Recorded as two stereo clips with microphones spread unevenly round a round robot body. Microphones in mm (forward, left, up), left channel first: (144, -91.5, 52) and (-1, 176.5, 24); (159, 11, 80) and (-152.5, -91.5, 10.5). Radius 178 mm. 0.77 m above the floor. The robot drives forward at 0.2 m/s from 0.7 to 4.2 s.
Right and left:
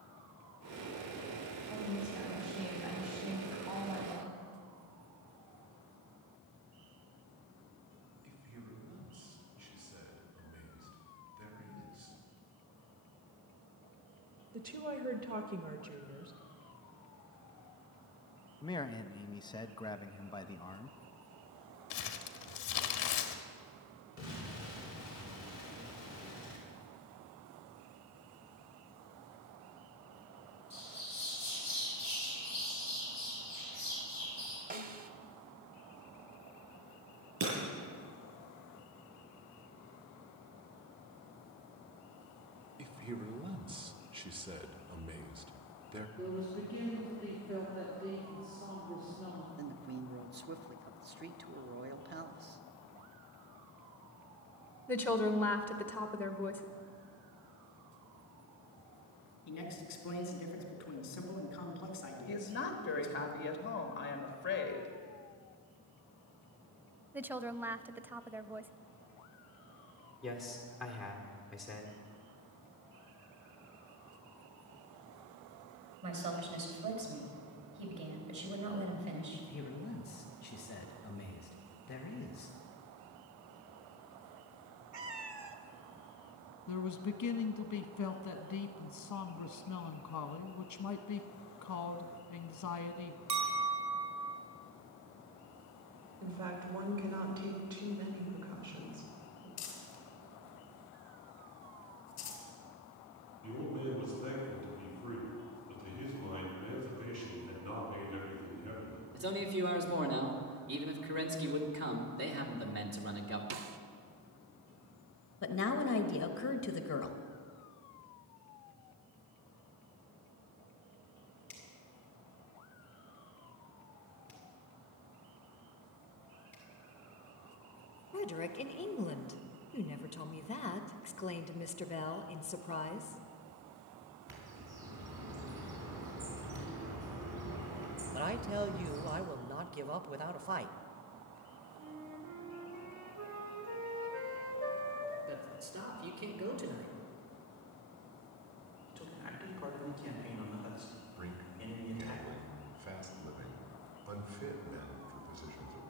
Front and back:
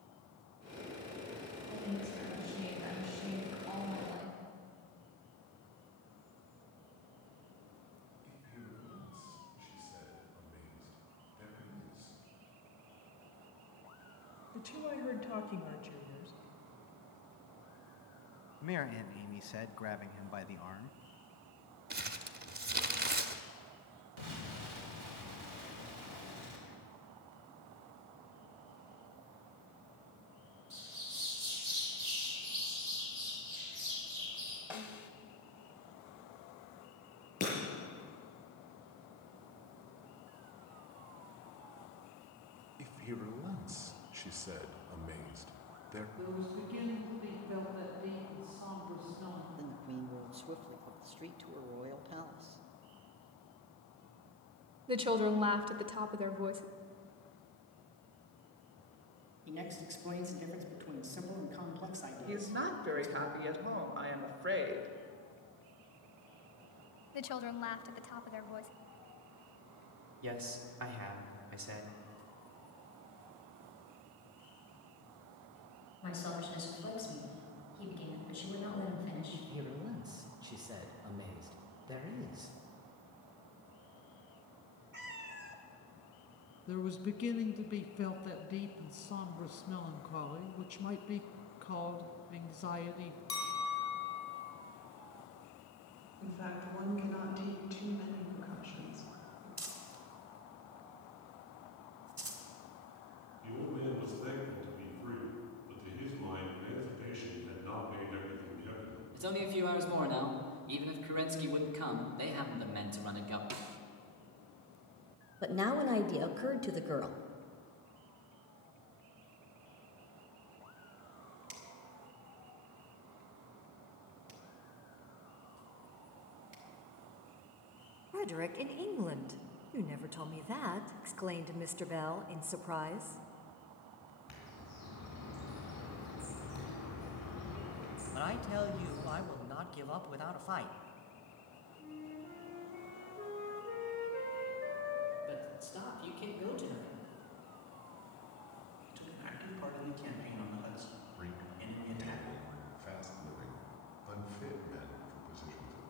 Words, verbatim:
我们想的是一般是高的。Imperials, she said, amazed. There is. The two I heard talking are juniors. Come here, Aunt Amy said, grabbing him by the arm. If he relents, she said, amazed. There, there was beginning to be felt that deep and somber snow. Then the queen rode swiftly up the street to her royal palace. The children laughed at the top of their voices. He next explains the difference between simple and complex ideas. He's not very happy at home, I am afraid. The children laughed at the top of their voices. Yes, I have, I said. My selfishness afflicts me, he began, but she would not let him finish. He relents, she said, amazed. There is. There was beginning to be felt that deep and sombrous melancholy, which might be called anxiety. In fact, one cannot take too many precautions. The old man was thankful to be free. To his mind, emancipation had not made everything heaven. It's only a few hours more now. Even if Kerensky wouldn't come, they haven't the men to run a government. But now an idea occurred to the girl. Frederick in England. You never told me that, exclaimed Mister Bell in surprise. But I tell you, I will not give up without a fight. But stop, you can't go tonight. Took an active part in the campaign on the Hudson. Brink, enemy attack. Fast living, unfit men for positions of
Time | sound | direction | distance
1.7 | a woman speaking | 115° left | 6 m
8.2 | a man speaking | 120° left | 4 m
14.5 | a woman speaking | 85° left | 0.9 m
18.6 | a man speaking | 15° left | 0.6 m
21.9 | crumpling | 95° right | 0.8 m
24.2 | an explosion | 165° right | 3 m
30.7 | a bird | 170° right | 6.5 m
34.7 | a snare drum | 90° left | 0.6 m
37.4 | breaking glass | 85° left | 6.5 m
42.8 | a man speaking | 155° left | 0.8 m
46.2 | a man speaking | straight behind | 1.7 m
49.6 | a man speaking | 150° left | 0.7 m
54.9 | a woman speaking | 150° right | 0.9 m
59.5 | a man speaking | 100° right | 2.5 m
62.3 | a woman speaking | 120° right | 1.2 m
67.1 | a woman speaking | 40° left | 0.6 m
70.2 | a man speaking | 155° right | 1.6 m
76.0 | a woman speaking | 95° left | 3.5 m
79.3 | a man speaking | 110° right | 1.0 m
84.9 | a cat meowing | 135° left | 0.9 m
86.7 | a man speaking | 55° right | 0.7 m
93.3 | a clink | 100° left | 3.5 m
96.2 | a woman speaking | 105° left | 3.5 m
99.6 | crumpling | 110° right | 2.5 m
103.4 | a man speaking | 160° left | 6.5 m
109.1 | a man speaking | 170° left | 1.7 m
113.5 | a snare drum | 150° left | 0.6 m
115.4 | a woman speaking | 100° right | 0.9 m
121.5 | a finger snap | 150° right | 1.9 m
128.1 | a woman speaking | 115° right | 0.7 m
134.3 | a bird | 110° left | 3.5 m
138.1 | a man speaking | 70° left | 0.8 m
141.8 | a flute | 135° left | 2 m
145.3 | a man speaking | 75° left | 3 m
148.9 | a man speaking | 155° right | 3.5 m
151.2 | a man speaking | 110° left | 3 m